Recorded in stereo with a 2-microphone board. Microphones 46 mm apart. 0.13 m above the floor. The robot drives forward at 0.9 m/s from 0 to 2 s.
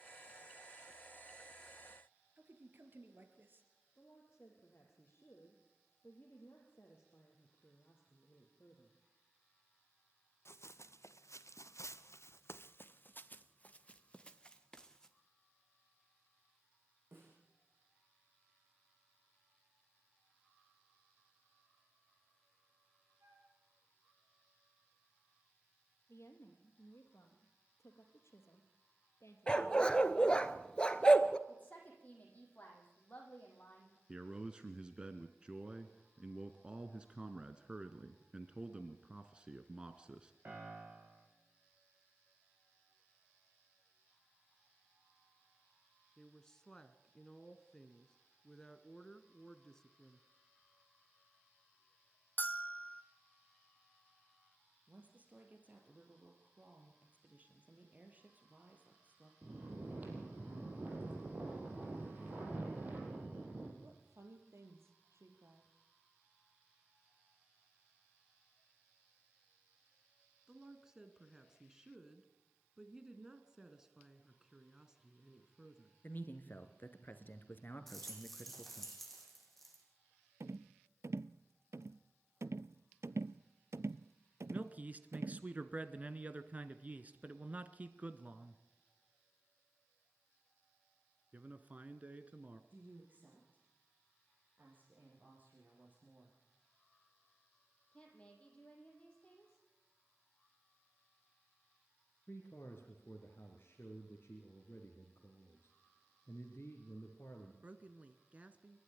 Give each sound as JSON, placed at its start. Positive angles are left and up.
{"t": 2.4, "sound": "a man speaking", "side_deg": -45, "distance_m": 3.0}
{"t": 4.0, "sound": "a woman speaking", "side_deg": 45, "distance_m": 3.5}
{"t": 10.4, "sound": "running footsteps", "side_deg": 60, "distance_m": 1.3}
{"t": 17.1, "sound": "a snare drum", "side_deg": -45, "distance_m": 8.0}
{"t": 23.2, "sound": "a flute", "side_deg": -70, "distance_m": 6.5}
{"t": 26.1, "sound": "a woman speaking", "side_deg": 60, "distance_m": 4.0}
{"t": 29.5, "sound": "a dog barking", "side_deg": 20, "distance_m": 0.9}
{"t": 31.5, "sound": "a woman speaking", "side_deg": 30, "distance_m": 6.0}
{"t": 34.1, "sound": "a man speaking", "side_deg": -20, "distance_m": 1.2}
{"t": 40.5, "sound": "a piano", "side_deg": -40, "distance_m": 4.5}
{"t": 46.2, "sound": "a woman speaking", "side_deg": 10, "distance_m": 1.3}
{"t": 52.4, "sound": "a bell", "side_deg": 40, "distance_m": 1.0}
{"t": 54.9, "sound": "a woman speaking", "side_deg": -30, "distance_m": 3.0}
{"t": 59.4, "sound": "snoring", "side_deg": -35, "distance_m": 4.5}
{"t": 63.8, "sound": "a woman speaking", "side_deg": -65, "distance_m": 3.5}
{"t": 70.5, "sound": "a woman speaking", "side_deg": -15, "distance_m": 1.7}
{"t": 76.0, "sound": "a man speaking", "side_deg": 40, "distance_m": 1.9}
{"t": 77.9, "sound": "a rattle", "side_deg": 5, "distance_m": 5.0}
{"t": 80.4, "sound": "a rattle", "side_deg": -65, "distance_m": 0.5}
{"t": 84.5, "sound": "a man speaking", "side_deg": -30, "distance_m": 1.3}
{"t": 91.3, "sound": "a man speaking", "side_deg": -35, "distance_m": 1.3}
{"t": 92.7, "sound": "a woman speaking", "side_deg": -35, "distance_m": 7.0}
{"t": 97.9, "sound": "a woman speaking", "side_deg": 25, "distance_m": 5.5}
{"t": 102.3, "sound": "a man speaking", "side_deg": 50, "distance_m": 2.5}
{"t": 107.6, "sound": "a woman speaking", "side_deg": -30, "distance_m": 1.2}